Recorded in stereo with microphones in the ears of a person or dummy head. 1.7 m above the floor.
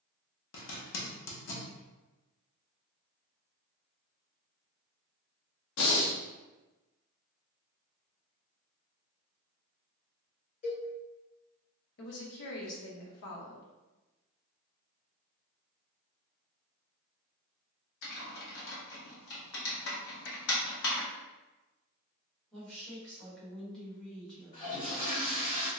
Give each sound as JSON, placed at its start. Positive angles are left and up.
{"t": 0.5, "sound": "a zipper", "side_deg": 85, "distance_m": 0.8}
{"t": 5.8, "sound": "breathing", "side_deg": 65, "distance_m": 0.6}
{"t": 10.6, "sound": "a cowbell", "side_deg": 45, "distance_m": 1.2}
{"t": 12.0, "sound": "a woman speaking", "side_deg": 70, "distance_m": 0.9}
{"t": 18.0, "sound": "typing on a keyboard", "side_deg": 75, "distance_m": 1.0}
{"t": 22.5, "sound": "a woman speaking", "side_deg": 5, "distance_m": 1.1}
{"t": 24.5, "sound": "a toilet flushing", "side_deg": 45, "distance_m": 1.0}